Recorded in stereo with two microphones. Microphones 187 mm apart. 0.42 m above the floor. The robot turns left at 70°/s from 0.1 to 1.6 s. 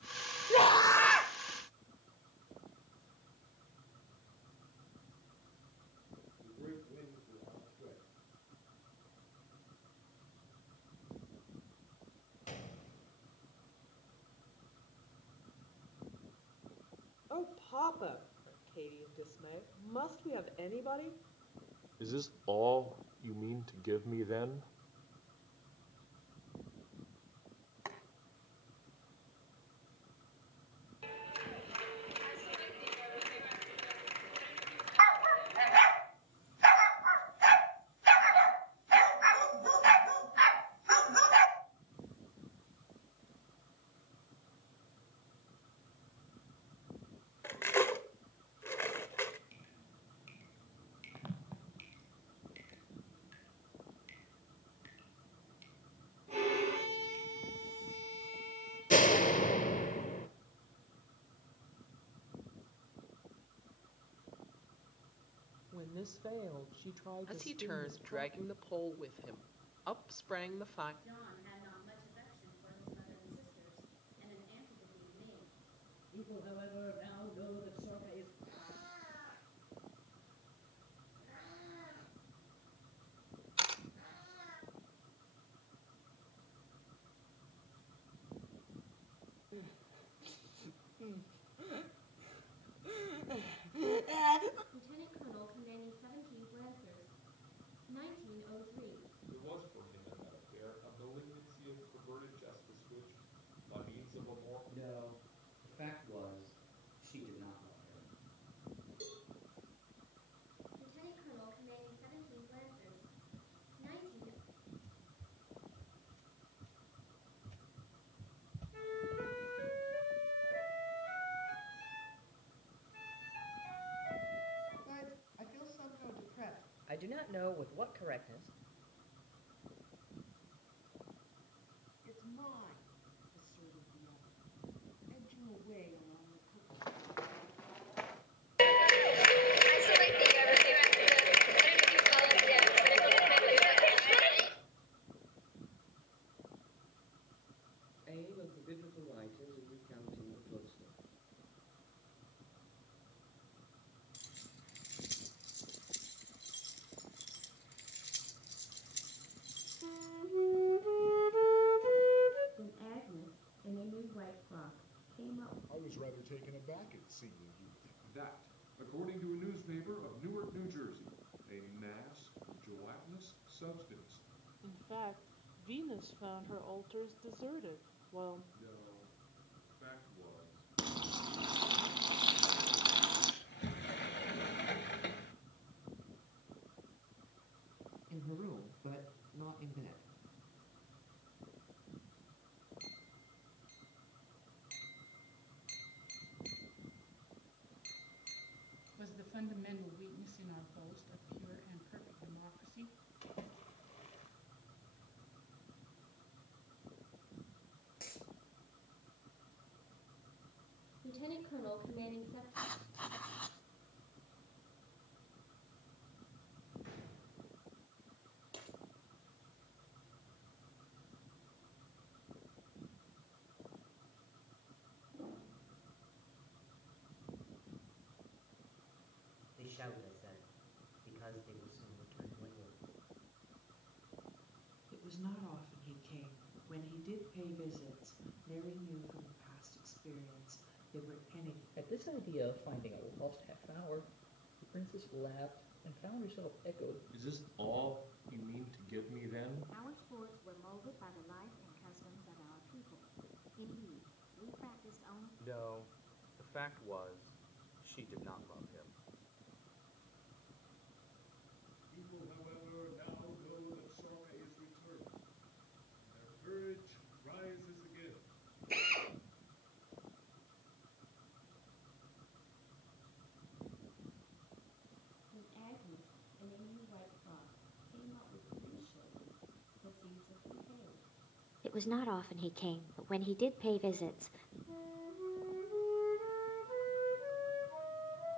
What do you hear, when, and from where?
0.5 s a scream: 50° left, 1.2 m; by 1.3 s 10° right, 1.2 m
6.4 s a man speaking: 45° right (ahead or behind), 9 m
12.5 s a gunshot: 40° left (ahead or behind), 0.9 m
17.3 s a woman speaking: 30° left (ahead or behind), 1.5 m
22.0 s a man speaking: 20° right (ahead or behind), 0.8 m
27.9 s boiling: 15° right (ahead or behind), 2.5 m
31.0 s a clap: 30° right (ahead or behind), 3.5 m
35.0 s a dog barking: 80° right, 0.9 m
47.4 s cutlery clinking: 15° left (ahead or behind), 1.0 m
49.5 s dripping: 10° right (ahead or behind), 2 m
56.3 s a violin: 35° right (ahead or behind), 8 m
58.9 s a door slam: 45° left (ahead or behind), 1.2 m
65.7 s a woman speaking: 20° right (ahead or behind), 1.3 m
67.3 s a woman speaking: 5° left (ahead or behind), 1.1 m
71.0 s a woman speaking: 80° right, 10 m
76.1 s a man speaking: 60° left (ahead or behind), 5.5 m
78.4 s a cat meowing: 60° right (ahead or behind), 9 m
83.6 s a camera shutter: 30° right (ahead or behind), 1.2 m
89.5 s crying: 30° right (ahead or behind), 1.3 m
94.7 s a woman speaking: 75° right (ahead or behind), 4 m
99.3 s a man speaking: 80° right, 9.5 m
104.7 s a man speaking: 50° right (ahead or behind), 10 m
109.0 s a cowbell: 85° right, 6.5 m
110.8 s a woman speaking: 80° right, 9.5 m
113.3 s a cupboard door: 35° right (ahead or behind), 0.9 m
118.7 s a flute: 65° right (ahead or behind), 8 m
124.9 s a woman speaking: 45° left (ahead or behind), 3.5 m
126.9 s a man speaking: 50° right (ahead or behind), 1.4 m
132.1 s a woman speaking: 45° left (ahead or behind), 4 m
136.7 s running footsteps: 25° left (ahead or behind), 2.5 m; by 138.2 s centre (ahead or behind), 3.5 m
138.6 s a clap: 50° left (ahead or behind), 1.2 m
148.1 s a man speaking: 10° left (ahead or behind), 7 m
154.1 s keys jangling: 70° left (ahead or behind), 2.5 m
159.8 s a flute: 30° right (ahead or behind), 1.0 m
162.6 s a woman speaking: 5° left (ahead or behind), 4.5 m
165.7 s a man speaking: 45° left (ahead or behind), 1.7 m
168.0 s a man speaking: 75° right (ahead or behind), 4.5 m
174.6 s a woman speaking: 30° right (ahead or behind), 0.9 m
178.5 s a man speaking: 75° right (ahead or behind), 5 m
180.8 s frying: 25° right (ahead or behind), 1.7 m
183.4 s a sliding door: 65° left (ahead or behind), 1.1 m
188.1 s a man speaking: 45° right (ahead or behind), 3 m
192.8 s a clink: 45° right (ahead or behind), 8 m
199.0 s a woman speaking: 65° right (ahead or behind), 3 m
203.2 s a splash: 35° left (ahead or behind), 2 m
208.0 s a dropped coin: 50° left (ahead or behind), 3 m
211.0 s a woman speaking: 25° left (ahead or behind), 8 m
212.5 s writing: 10° left (ahead or behind), 1.6 m
216.8 s a gunshot: 85° right, 7 m
218.5 s a dropped coin: 25° right (ahead or behind), 5 m
225.1 s a piano: 40° right (ahead or behind), 9 m
229.6 s a man speaking: 10° right (ahead or behind), 5.5 m
234.9 s a woman speaking: centre (ahead or behind), 5.5 m
241.8 s a man speaking: 55° left (ahead or behind), 1.3 m
247.1 s a man speaking: 75° right (ahead or behind), 3 m
249.7 s a woman speaking: 10° left (ahead or behind), 3.5 m
255.4 s a man speaking: 10° left (ahead or behind), 1.4 m
261.9 s a man speaking: 70° left (ahead or behind), 4 m
268.7 s a drill: 55° right (ahead or behind), 5 m
275.3 s a woman speaking: 30° left (ahead or behind), 4 m
281.6 s a woman speaking: 10° left (ahead or behind), 0.9 m
284.7 s a flute: 25° right (ahead or behind), 9 m